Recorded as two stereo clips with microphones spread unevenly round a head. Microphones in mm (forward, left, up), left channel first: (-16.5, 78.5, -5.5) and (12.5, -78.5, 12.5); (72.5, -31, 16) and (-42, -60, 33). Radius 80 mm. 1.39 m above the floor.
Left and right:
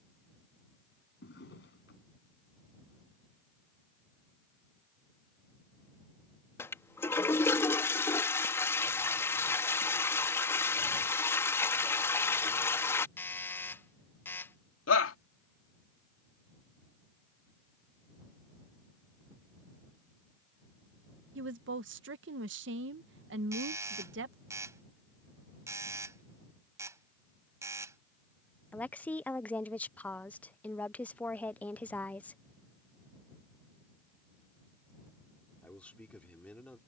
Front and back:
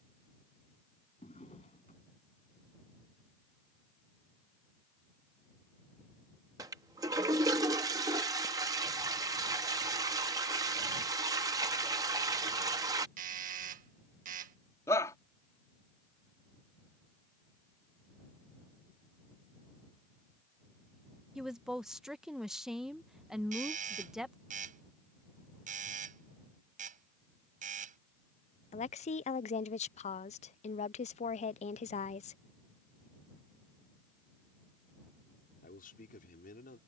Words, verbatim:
Ah! He was both stricken with shame and moved to the depths. Alexei Alexandrovich paused and rubbed his forehead and his eyes. I will speak of him in another.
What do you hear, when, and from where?
1.2 s a drawer: 70° left
6.6 s a toilet flushing: 175° left
13.2 s a doorbell: 175° left
14.9 s a shout: 90° left
21.4 s a woman speaking: 80° right
23.5 s a doorbell: 155° right
28.7 s a woman speaking: 25° left
35.6 s a man speaking: 15° left